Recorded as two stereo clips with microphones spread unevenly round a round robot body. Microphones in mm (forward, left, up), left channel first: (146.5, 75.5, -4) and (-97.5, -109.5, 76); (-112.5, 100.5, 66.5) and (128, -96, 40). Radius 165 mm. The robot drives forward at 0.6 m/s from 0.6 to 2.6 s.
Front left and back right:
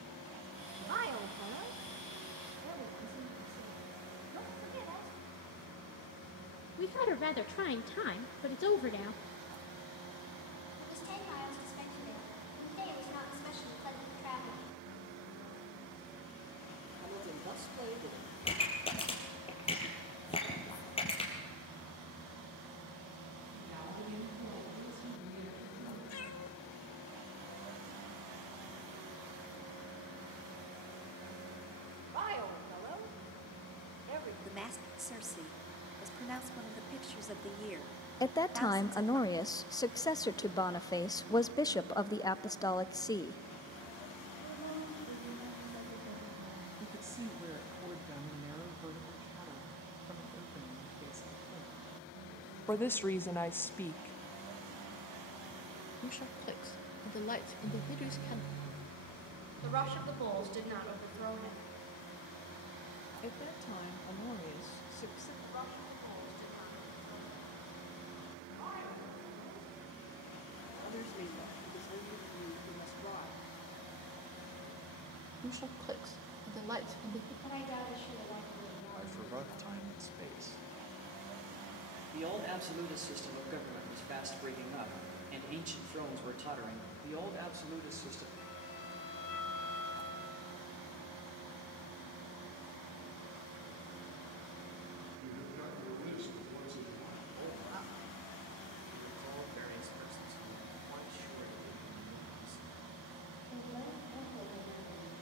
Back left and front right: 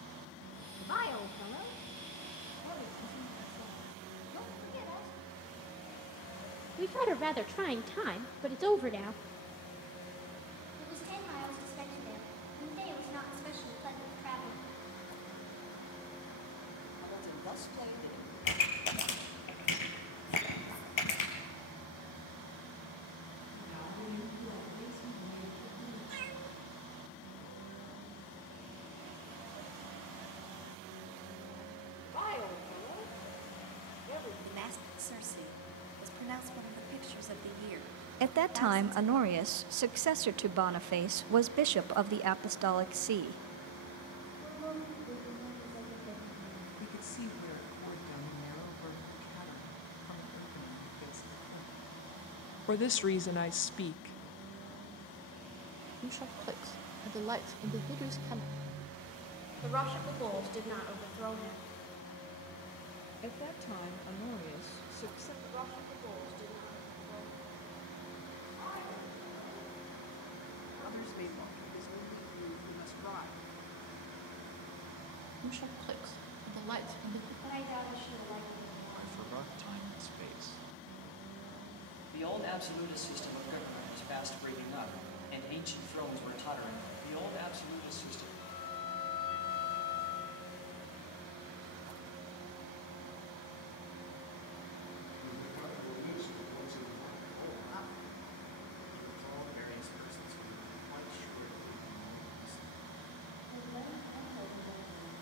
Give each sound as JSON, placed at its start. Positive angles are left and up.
{"t": 0.8, "sound": "a woman speaking", "azimuth_deg": 160, "distance_m": 0.8}
{"t": 6.8, "sound": "a woman speaking", "azimuth_deg": 45, "distance_m": 0.6}
{"t": 10.8, "sound": "a woman speaking", "azimuth_deg": 45, "distance_m": 5.0}
{"t": 17.0, "sound": "a man speaking", "azimuth_deg": 150, "distance_m": 2.5}
{"t": 18.4, "sound": "a pop", "azimuth_deg": 115, "distance_m": 3.5}
{"t": 23.5, "sound": "a woman speaking", "azimuth_deg": -170, "distance_m": 9.5}
{"t": 26.1, "sound": "a cat meowing", "azimuth_deg": -5, "distance_m": 1.4}
{"t": 32.0, "sound": "a woman speaking", "azimuth_deg": -150, "distance_m": 3.0}
{"t": 34.4, "sound": "a woman speaking", "azimuth_deg": -50, "distance_m": 1.7}
{"t": 38.2, "sound": "a woman speaking", "azimuth_deg": -30, "distance_m": 0.7}
{"t": 44.4, "sound": "a woman speaking", "azimuth_deg": -135, "distance_m": 4.5}
{"t": 46.8, "sound": "a woman speaking", "azimuth_deg": 130, "distance_m": 1.5}
{"t": 52.7, "sound": "a woman speaking", "azimuth_deg": 100, "distance_m": 0.6}
{"t": 56.0, "sound": "a woman speaking", "azimuth_deg": 30, "distance_m": 0.8}
{"t": 57.4, "sound": "a phone buzzing", "azimuth_deg": -65, "distance_m": 1.8}
{"t": 59.6, "sound": "a woman speaking", "azimuth_deg": -130, "distance_m": 3.5}
{"t": 63.2, "sound": "a woman speaking", "azimuth_deg": 75, "distance_m": 1.2}
{"t": 65.4, "sound": "a woman speaking", "azimuth_deg": 35, "distance_m": 4.5}
{"t": 68.5, "sound": "a woman speaking", "azimuth_deg": 180, "distance_m": 8.0}
{"t": 70.8, "sound": "a woman speaking", "azimuth_deg": 105, "distance_m": 1.6}
{"t": 75.4, "sound": "a woman speaking", "azimuth_deg": -55, "distance_m": 1.8}
{"t": 77.4, "sound": "a woman speaking", "azimuth_deg": 115, "distance_m": 7.0}
{"t": 79.0, "sound": "a man speaking", "azimuth_deg": -55, "distance_m": 1.5}
{"t": 82.1, "sound": "a man speaking", "azimuth_deg": 145, "distance_m": 3.0}
{"t": 87.0, "sound": "a man speaking", "azimuth_deg": 130, "distance_m": 3.0}
{"t": 88.4, "sound": "a violin", "azimuth_deg": 85, "distance_m": 5.0}
{"t": 95.2, "sound": "a man speaking", "azimuth_deg": 175, "distance_m": 7.5}
{"t": 97.4, "sound": "a man speaking", "azimuth_deg": 170, "distance_m": 3.5}
{"t": 103.5, "sound": "a woman speaking", "azimuth_deg": 130, "distance_m": 5.0}